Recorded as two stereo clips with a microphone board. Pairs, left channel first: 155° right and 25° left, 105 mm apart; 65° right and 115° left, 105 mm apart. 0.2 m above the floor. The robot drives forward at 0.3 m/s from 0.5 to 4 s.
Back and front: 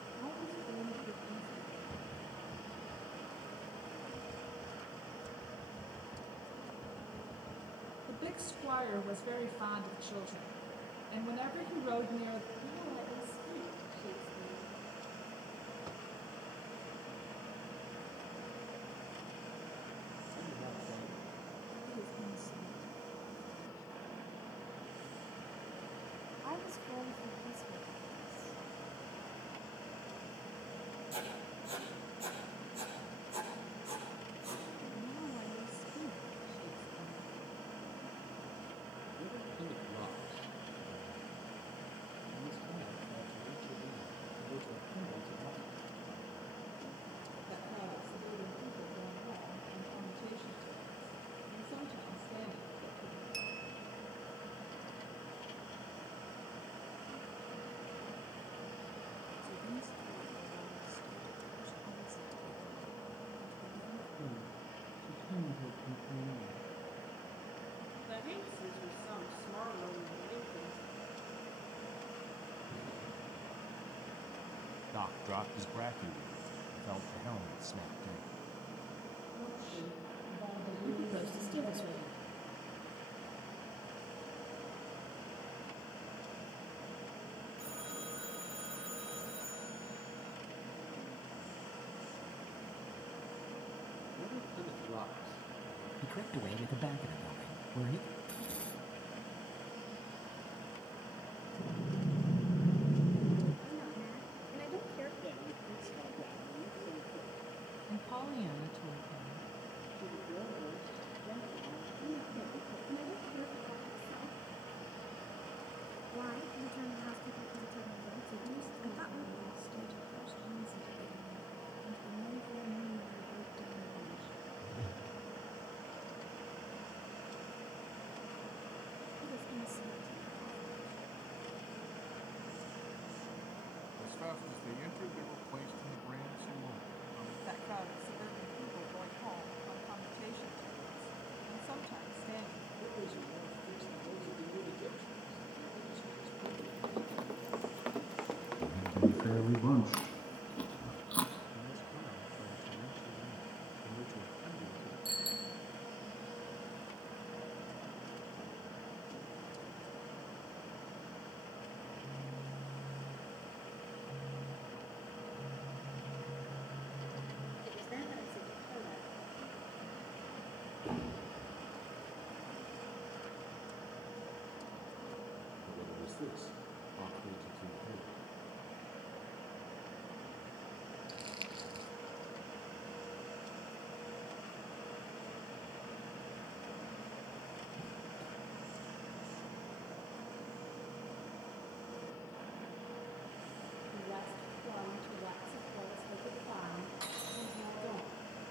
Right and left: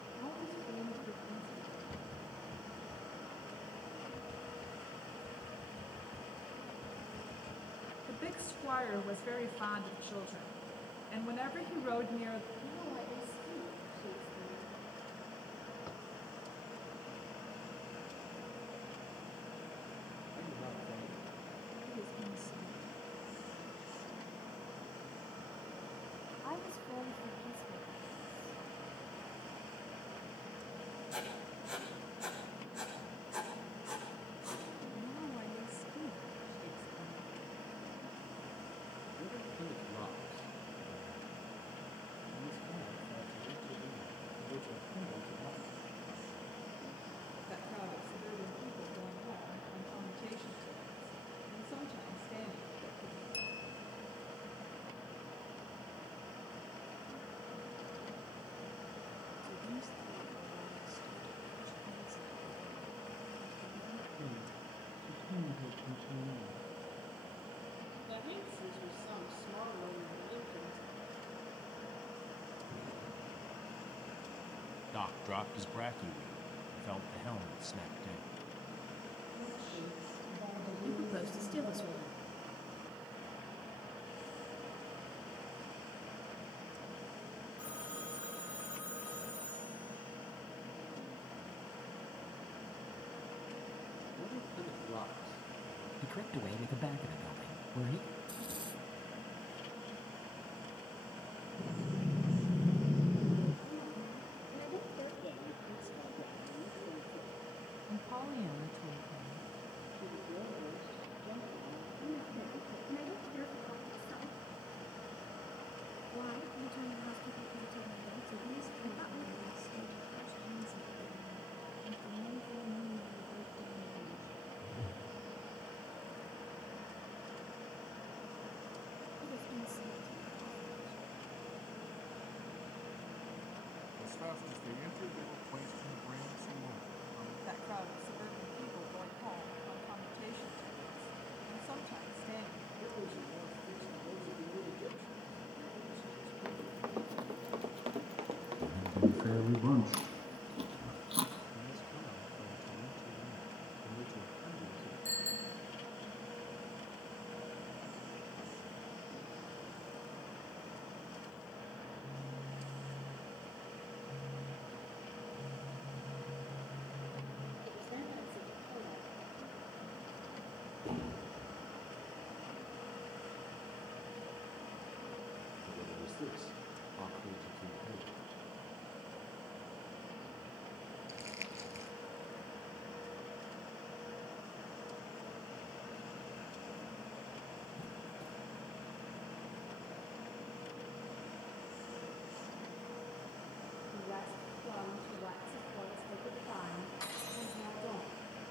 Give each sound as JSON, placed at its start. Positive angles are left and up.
{"t": 0.2, "sound": "a woman speaking", "azimuth_deg": -30, "distance_m": 8.0}
{"t": 1.9, "sound": "tapping", "azimuth_deg": 110, "distance_m": 4.5}
{"t": 8.1, "sound": "a woman speaking", "azimuth_deg": 0, "distance_m": 2.0}
{"t": 12.6, "sound": "a woman speaking", "azimuth_deg": -10, "distance_m": 8.0}
{"t": 15.9, "sound": "tapping", "azimuth_deg": -20, "distance_m": 1.7}
{"t": 20.3, "sound": "a man speaking", "azimuth_deg": -5, "distance_m": 6.5}
{"t": 21.9, "sound": "a woman speaking", "azimuth_deg": -150, "distance_m": 1.4}
{"t": 26.4, "sound": "a woman speaking", "azimuth_deg": -5, "distance_m": 1.5}
{"t": 31.1, "sound": "writing", "azimuth_deg": 30, "distance_m": 7.5}
{"t": 34.9, "sound": "a woman speaking", "azimuth_deg": -120, "distance_m": 1.7}
{"t": 39.2, "sound": "a man speaking", "azimuth_deg": 0, "distance_m": 3.0}
{"t": 42.3, "sound": "a man speaking", "azimuth_deg": 0, "distance_m": 4.0}
{"t": 47.5, "sound": "a woman speaking", "azimuth_deg": 20, "distance_m": 4.0}
{"t": 53.3, "sound": "a clink", "azimuth_deg": -75, "distance_m": 2.5}
{"t": 59.4, "sound": "a woman speaking", "azimuth_deg": 80, "distance_m": 2.0}
{"t": 64.2, "sound": "a woman speaking", "azimuth_deg": 130, "distance_m": 4.5}
{"t": 68.1, "sound": "a woman speaking", "azimuth_deg": 95, "distance_m": 3.5}
{"t": 72.7, "sound": "an explosion", "azimuth_deg": 65, "distance_m": 6.0}
{"t": 74.9, "sound": "a man speaking", "azimuth_deg": 15, "distance_m": 1.2}
{"t": 79.3, "sound": "a woman speaking", "azimuth_deg": 80, "distance_m": 7.5}
{"t": 80.8, "sound": "a woman speaking", "azimuth_deg": 15, "distance_m": 2.5}
{"t": 87.6, "sound": "a phone ringing", "azimuth_deg": 35, "distance_m": 3.0}
{"t": 94.2, "sound": "a man speaking", "azimuth_deg": -25, "distance_m": 3.5}
{"t": 96.0, "sound": "a man speaking", "azimuth_deg": -115, "distance_m": 1.0}
{"t": 98.2, "sound": "a zipper", "azimuth_deg": 130, "distance_m": 0.6}
{"t": 101.6, "sound": "breathing", "azimuth_deg": -145, "distance_m": 1.0}
{"t": 103.6, "sound": "a woman speaking", "azimuth_deg": -70, "distance_m": 3.5}
{"t": 105.2, "sound": "a man speaking", "azimuth_deg": -75, "distance_m": 5.5}
{"t": 107.9, "sound": "a woman speaking", "azimuth_deg": 135, "distance_m": 1.6}
{"t": 109.9, "sound": "a woman speaking", "azimuth_deg": 105, "distance_m": 5.5}
{"t": 112.0, "sound": "a woman speaking", "azimuth_deg": 5, "distance_m": 3.5}
{"t": 116.1, "sound": "a woman speaking", "azimuth_deg": -40, "distance_m": 2.5}
{"t": 118.3, "sound": "a woman speaking", "azimuth_deg": 50, "distance_m": 3.5}
{"t": 124.6, "sound": "a whoosh", "azimuth_deg": -15, "distance_m": 4.0}
{"t": 129.2, "sound": "a woman speaking", "azimuth_deg": -30, "distance_m": 1.6}
{"t": 134.0, "sound": "a man speaking", "azimuth_deg": 80, "distance_m": 1.3}
{"t": 137.5, "sound": "a woman speaking", "azimuth_deg": 65, "distance_m": 1.3}
{"t": 142.8, "sound": "a man speaking", "azimuth_deg": 40, "distance_m": 7.0}
{"t": 146.4, "sound": "running footsteps", "azimuth_deg": 35, "distance_m": 1.6}
{"t": 148.6, "sound": "a man speaking", "azimuth_deg": 155, "distance_m": 2.5}
{"t": 149.9, "sound": "chewing", "azimuth_deg": 125, "distance_m": 1.9}
{"t": 151.5, "sound": "a man speaking", "azimuth_deg": -25, "distance_m": 1.9}
{"t": 155.1, "sound": "a bicycle bell", "azimuth_deg": -5, "distance_m": 2.5}
{"t": 161.8, "sound": "a phone buzzing", "azimuth_deg": -15, "distance_m": 5.5}
{"t": 167.7, "sound": "a woman speaking", "azimuth_deg": 115, "distance_m": 4.0}
{"t": 170.8, "sound": "a thud", "azimuth_deg": 105, "distance_m": 10.0}
{"t": 175.7, "sound": "a man speaking", "azimuth_deg": 30, "distance_m": 5.5}
{"t": 181.1, "sound": "crumpling", "azimuth_deg": 50, "distance_m": 1.9}
{"t": 187.8, "sound": "a squeak", "azimuth_deg": -75, "distance_m": 2.0}
{"t": 193.9, "sound": "a woman speaking", "azimuth_deg": 0, "distance_m": 6.5}
{"t": 197.0, "sound": "cutlery clinking", "azimuth_deg": -20, "distance_m": 9.0}